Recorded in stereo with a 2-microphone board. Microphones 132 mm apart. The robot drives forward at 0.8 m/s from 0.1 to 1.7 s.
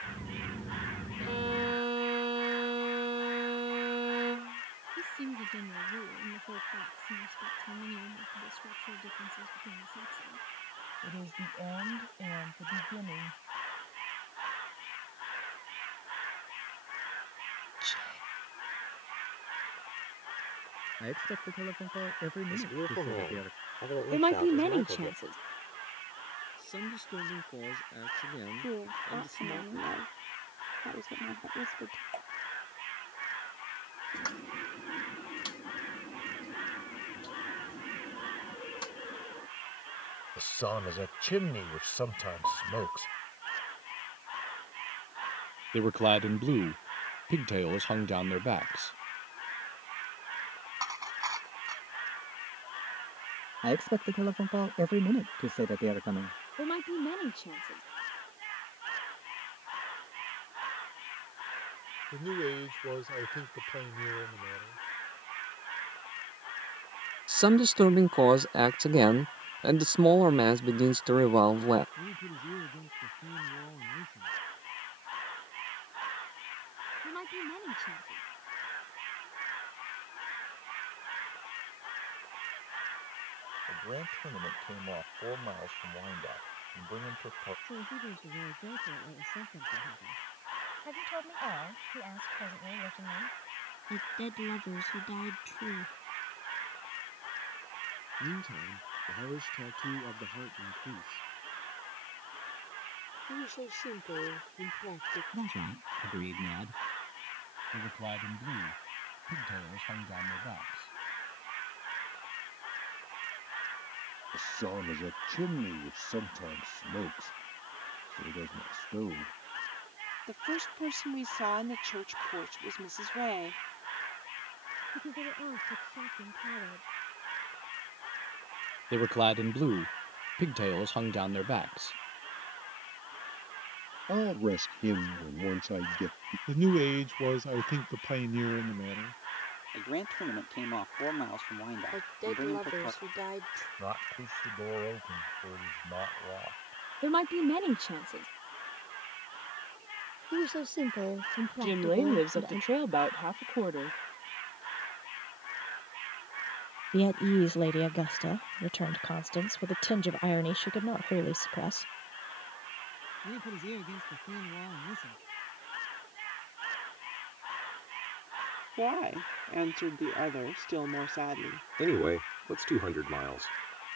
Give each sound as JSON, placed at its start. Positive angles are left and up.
{"t": 1.2, "sound": "a violin", "side_deg": -60}
{"t": 5.0, "sound": "a woman speaking", "side_deg": -50}
{"t": 11.0, "sound": "a woman speaking", "side_deg": -55}
{"t": 17.8, "sound": "whispering", "side_deg": 5}
{"t": 21.0, "sound": "a man speaking", "side_deg": -5}
{"t": 22.5, "sound": "a man speaking", "side_deg": 75}
{"t": 24.1, "sound": "a woman speaking", "side_deg": -60}
{"t": 26.6, "sound": "a man speaking", "side_deg": 35}
{"t": 28.6, "sound": "a woman speaking", "side_deg": -65}
{"t": 32.1, "sound": "dripping", "side_deg": -75}
{"t": 34.1, "sound": "a pop", "side_deg": 40}
{"t": 40.4, "sound": "a man speaking", "side_deg": 10}
{"t": 42.4, "sound": "a piano", "side_deg": -25}
{"t": 45.7, "sound": "a man speaking", "side_deg": -65}
{"t": 50.8, "sound": "dishes clattering", "side_deg": -30}
{"t": 53.6, "sound": "a man speaking", "side_deg": -50}
{"t": 56.6, "sound": "a woman speaking", "side_deg": 50}
{"t": 62.1, "sound": "a man speaking", "side_deg": -50}
{"t": 67.3, "sound": "a man speaking", "side_deg": -40}
{"t": 72.0, "sound": "a man speaking", "side_deg": 30}
{"t": 77.0, "sound": "a woman speaking", "side_deg": 0}
{"t": 83.7, "sound": "a man speaking", "side_deg": -55}
{"t": 87.7, "sound": "a woman speaking", "side_deg": 80}
{"t": 90.8, "sound": "a woman speaking", "side_deg": -15}
{"t": 93.9, "sound": "a woman speaking", "side_deg": 60}
{"t": 98.2, "sound": "a man speaking", "side_deg": -40}
{"t": 103.3, "sound": "a woman speaking", "side_deg": 75}
{"t": 105.3, "sound": "a man speaking", "side_deg": -70}
{"t": 107.7, "sound": "a man speaking", "side_deg": -45}
{"t": 114.3, "sound": "a man speaking", "side_deg": -30}
{"t": 120.3, "sound": "a woman speaking", "side_deg": -55}
{"t": 125.0, "sound": "a woman speaking", "side_deg": -75}
{"t": 128.9, "sound": "a man speaking", "side_deg": -55}
{"t": 134.1, "sound": "a man speaking", "side_deg": -80}
{"t": 136.5, "sound": "a man speaking", "side_deg": -80}
{"t": 139.7, "sound": "a man speaking", "side_deg": 50}
{"t": 141.9, "sound": "a woman speaking", "side_deg": -30}
{"t": 143.8, "sound": "a man speaking", "side_deg": -20}
{"t": 147.0, "sound": "a woman speaking", "side_deg": -45}
{"t": 150.3, "sound": "a woman speaking", "side_deg": -40}
{"t": 151.6, "sound": "a woman speaking", "side_deg": -60}
{"t": 156.9, "sound": "a woman speaking", "side_deg": 50}
{"t": 163.2, "sound": "a man speaking", "side_deg": 55}
{"t": 168.8, "sound": "a woman speaking", "side_deg": -85}
{"t": 171.8, "sound": "a man speaking", "side_deg": -15}